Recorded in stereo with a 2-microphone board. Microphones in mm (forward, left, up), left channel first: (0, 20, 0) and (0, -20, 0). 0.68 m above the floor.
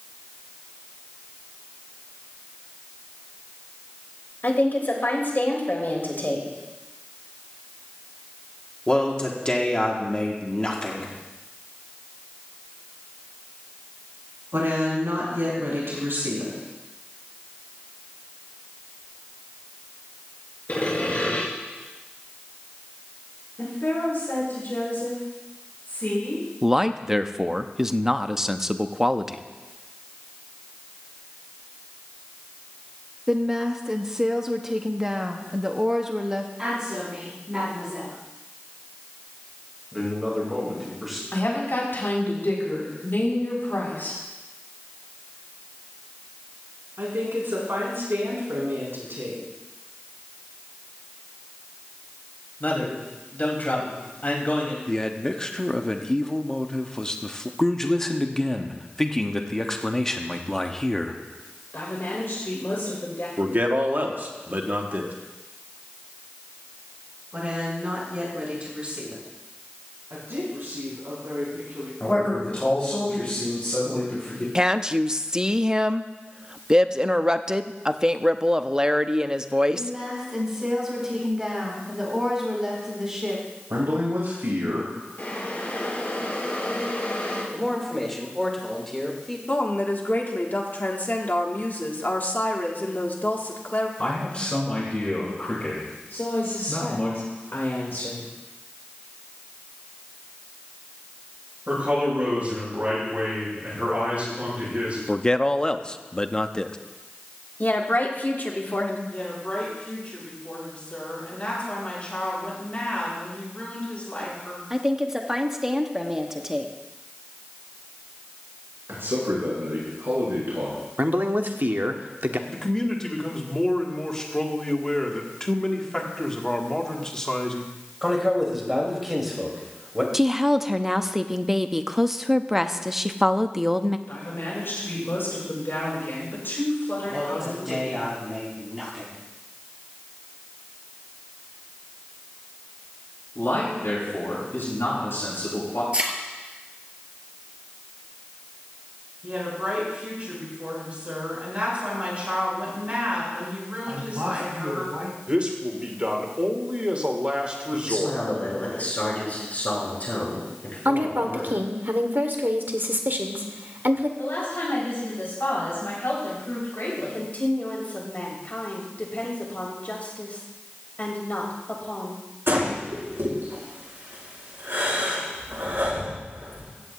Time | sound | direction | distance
4.4 | a woman speaking | 60° left (ahead or behind) | 3 m
8.9 | a man speaking | 25° left (ahead or behind) | 1.6 m
14.5 | a woman speaking | 70° right (ahead or behind) | 7.5 m
20.7 | sawing | 45° left (ahead or behind) | 5 m
23.6 | a woman speaking | 50° left (ahead or behind) | 7 m
26.6 | a man speaking | 10° right (ahead or behind) | 0.5 m
33.3 | a woman speaking | 15° right (ahead or behind) | 1.0 m
36.6 | a woman speaking | 20° right (ahead or behind) | 5.5 m
39.9 | a man speaking | centre (ahead or behind) | 7 m
41.3 | a woman speaking | 65° left (ahead or behind) | 5.5 m
47.0 | a woman speaking | 75° right (ahead or behind) | 6 m
52.6 | a man speaking | 45° left (ahead or behind) | 4 m
54.9 | a man speaking | 20° left (ahead or behind) | 1.0 m
57.6 | a man speaking | 10° left (ahead or behind) | 1.0 m
61.7 | a woman speaking | 70° left (ahead or behind) | 3 m
63.4 | a man speaking | 50° right (ahead or behind) | 1.5 m
67.3 | a woman speaking | 30° right (ahead or behind) | 6.5 m
70.1 | a woman speaking | 80° right | 5.5 m
72.0 | a man speaking | 35° left (ahead or behind) | 4 m
74.5 | a woman speaking | 20° right (ahead or behind) | 0.6 m
79.7 | a woman speaking | 15° right (ahead or behind) | 5 m
83.7 | a man speaking | 70° right (ahead or behind) | 3.5 m
85.2 | boiling | 50° left (ahead or behind) | 8 m
87.5 | a man speaking | 10° left (ahead or behind) | 2.5 m
89.5 | a woman speaking | 50° left (ahead or behind) | 1.9 m
94.0 | a man speaking | 30° left (ahead or behind) | 7.5 m
96.1 | a woman speaking | 70° left (ahead or behind) | 3 m
101.7 | a man speaking | 35° right (ahead or behind) | 8.5 m
105.1 | a man speaking | 20° left (ahead or behind) | 0.6 m
107.6 | a woman speaking | 50° left (ahead or behind) | 1.8 m
109.1 | a woman speaking | 30° left (ahead or behind) | 8 m
114.7 | a woman speaking | 10° right (ahead or behind) | 1.1 m
118.9 | a man speaking | 75° right (ahead or behind) | 7.5 m
121.0 | a man speaking | 55° right (ahead or behind) | 1.1 m
122.5 | a man speaking | 20° left (ahead or behind) | 1.9 m
128.0 | a man speaking | 5° right (ahead or behind) | 3.5 m
130.1 | a woman speaking | 10° right (ahead or behind) | 0.6 m
134.1 | a woman speaking | 70° left (ahead or behind) | 7.5 m
137.1 | a man speaking | 10° right (ahead or behind) | 4.5 m
143.3 | a man speaking | 75° left (ahead or behind) | 7 m
145.9 | a thud | 30° right (ahead or behind) | 2.5 m
149.2 | a woman speaking | 35° right (ahead or behind) | 8 m
153.9 | a man speaking | 45° right (ahead or behind) | 5.5 m
155.3 | a man speaking | 30° right (ahead or behind) | 2 m
157.7 | a man speaking | 40° left (ahead or behind) | 8 m
160.8 | a woman speaking | 60° right (ahead or behind) | 1.6 m
164.2 | a woman speaking | 75° left (ahead or behind) | 4.5 m
167.0 | a woman speaking | 40° left (ahead or behind) | 3.5 m
172.5 | breathing | 70° right (ahead or behind) | 8 m